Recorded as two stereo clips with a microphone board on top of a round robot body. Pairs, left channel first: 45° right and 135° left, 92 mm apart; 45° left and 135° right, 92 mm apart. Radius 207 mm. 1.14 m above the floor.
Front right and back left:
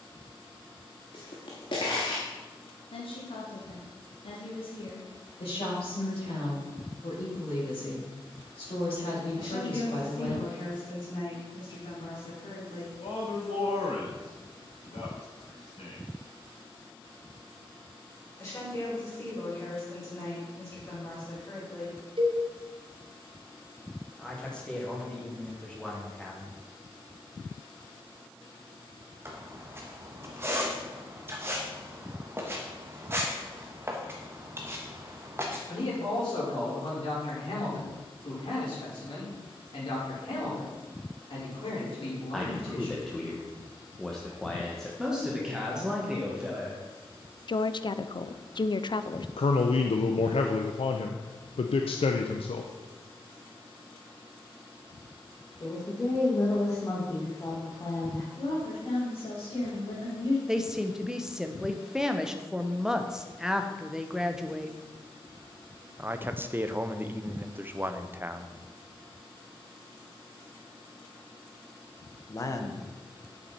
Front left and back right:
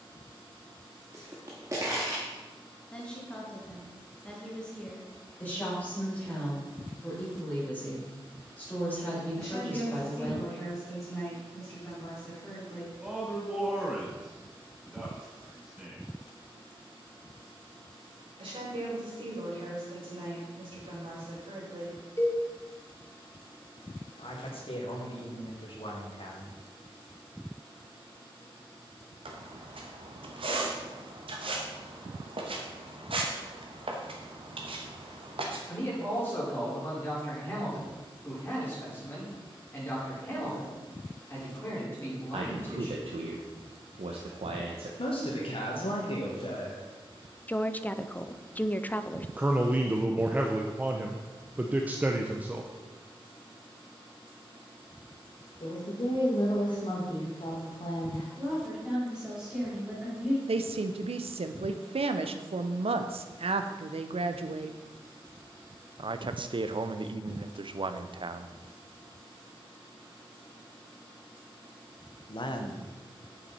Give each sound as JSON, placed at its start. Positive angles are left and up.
{"t": 1.1, "sound": "a pop", "azimuth_deg": -75, "distance_m": 0.7}
{"t": 2.9, "sound": "a woman speaking", "azimuth_deg": -35, "distance_m": 1.8}
{"t": 5.4, "sound": "a woman speaking", "azimuth_deg": -30, "distance_m": 5.0}
{"t": 9.4, "sound": "a woman speaking", "azimuth_deg": -40, "distance_m": 4.0}
{"t": 13.0, "sound": "a man speaking", "azimuth_deg": -55, "distance_m": 4.5}
{"t": 18.4, "sound": "a woman speaking", "azimuth_deg": -105, "distance_m": 5.0}
{"t": 22.2, "sound": "a cowbell", "azimuth_deg": 110, "distance_m": 2.0}
{"t": 24.2, "sound": "a man speaking", "azimuth_deg": 35, "distance_m": 2.5}
{"t": 29.2, "sound": "a squeak", "azimuth_deg": -160, "distance_m": 1.1}
{"t": 35.7, "sound": "a man speaking", "azimuth_deg": -20, "distance_m": 5.0}
{"t": 42.3, "sound": "a man speaking", "azimuth_deg": -130, "distance_m": 0.8}
{"t": 45.0, "sound": "a man speaking", "azimuth_deg": 55, "distance_m": 1.7}
{"t": 47.5, "sound": "a woman speaking", "azimuth_deg": -25, "distance_m": 0.7}
{"t": 49.4, "sound": "a man speaking", "azimuth_deg": -60, "distance_m": 0.6}
{"t": 55.6, "sound": "a woman speaking", "azimuth_deg": 15, "distance_m": 1.9}
{"t": 58.4, "sound": "a woman speaking", "azimuth_deg": -55, "distance_m": 3.5}
{"t": 60.5, "sound": "a woman speaking", "azimuth_deg": -140, "distance_m": 0.6}
{"t": 66.0, "sound": "a man speaking", "azimuth_deg": -160, "distance_m": 0.8}
{"t": 72.3, "sound": "a man speaking", "azimuth_deg": 10, "distance_m": 1.1}